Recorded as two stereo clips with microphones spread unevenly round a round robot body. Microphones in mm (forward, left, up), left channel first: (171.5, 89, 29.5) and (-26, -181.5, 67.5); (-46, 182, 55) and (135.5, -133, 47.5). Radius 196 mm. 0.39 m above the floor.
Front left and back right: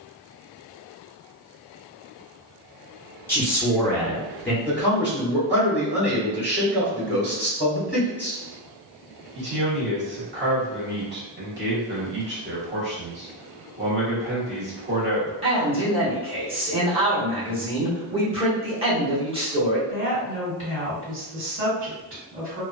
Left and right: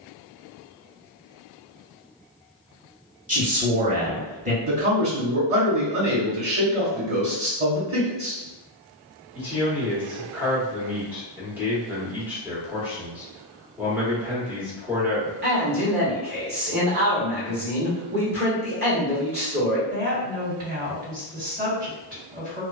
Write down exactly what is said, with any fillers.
She swore at it. And The congressmen were utterly unable to shake off the ghosts of the pickets. Eteonius carved the meat and gave them each their portions, while Megapenthes poured out... And in any case, in our magazine, we print the end of each story. That, no doubt, is the subject of her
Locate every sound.
3.3 s a man speaking: 15° right, 1.6 m
4.7 s a man speaking: 35° right, 1.5 m
9.3 s a man speaking: 135° right, 1.2 m
15.4 s a man speaking: 60° right, 1.4 m
19.9 s a woman speaking: 115° right, 1.8 m